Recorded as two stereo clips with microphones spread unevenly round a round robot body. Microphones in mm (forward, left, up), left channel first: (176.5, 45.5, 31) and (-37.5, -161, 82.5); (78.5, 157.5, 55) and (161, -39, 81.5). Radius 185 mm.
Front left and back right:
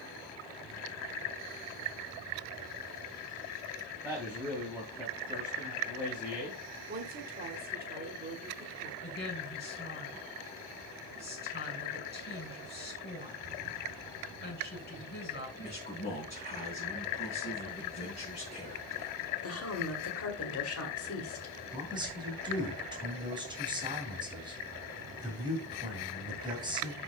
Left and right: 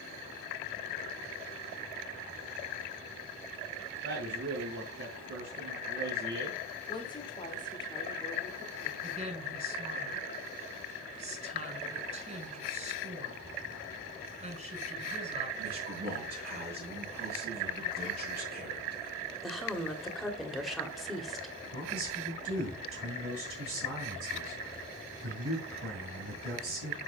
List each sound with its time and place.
4.0 s a man speaking: 50° right, 3 m
6.9 s a woman speaking: 165° left, 1.4 m
9.0 s a woman speaking: 10° right, 6 m
15.6 s a man speaking: 20° right, 4.5 m
19.4 s a woman speaking: 25° left, 2.5 m
21.7 s a man speaking: 60° right, 2.5 m